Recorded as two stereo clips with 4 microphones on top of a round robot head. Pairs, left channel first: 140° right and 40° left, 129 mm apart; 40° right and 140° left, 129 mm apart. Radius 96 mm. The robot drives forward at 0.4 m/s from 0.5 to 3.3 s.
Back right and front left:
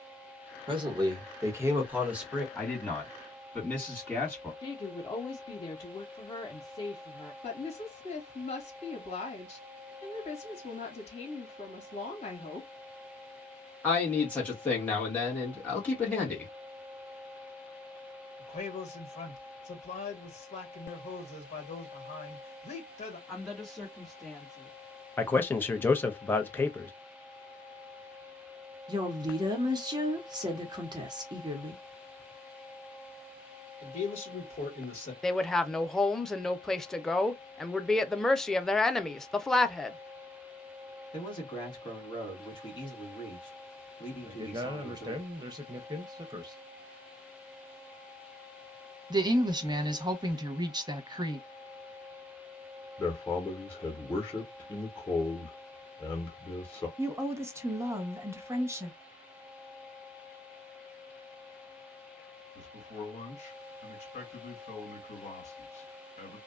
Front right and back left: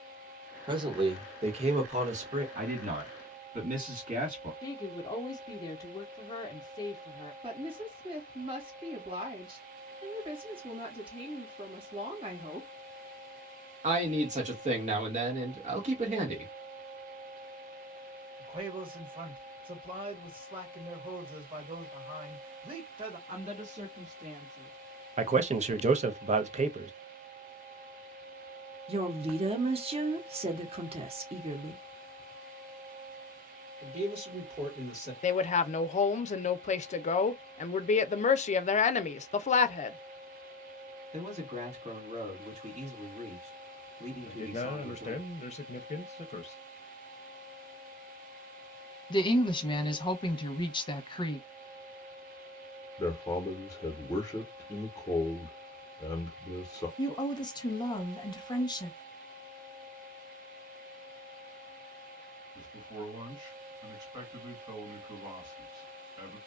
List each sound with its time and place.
0.7 s a man speaking: 90° left, 1.0 m; by 2.5 s 125° left, 1.2 m
2.5 s a man speaking: 135° left, 1.7 m; by 4.5 s 140° left, 1.9 m
4.6 s a woman speaking: 95° right, 0.6 m
7.4 s a woman speaking: 175° right, 1.8 m
13.8 s a man speaking: 145° left, 1.3 m
18.4 s a man speaking: 175° right, 1.6 m
23.3 s a woman speaking: 130° left, 1.6 m
25.2 s a man speaking: 145° left, 0.7 m
28.9 s a woman speaking: 100° left, 0.8 m
33.8 s a man speaking: 175° right, 1.4 m
35.2 s a woman speaking: 55° right, 0.5 m
41.1 s a man speaking: 170° left, 1.4 m
44.2 s a man speaking: 15° right, 0.6 m
49.1 s a woman speaking: 5° right, 0.8 m
53.0 s a man speaking: 80° right, 0.9 m
57.0 s a woman speaking: 15° right, 0.8 m
62.5 s a man speaking: 165° right, 1.8 m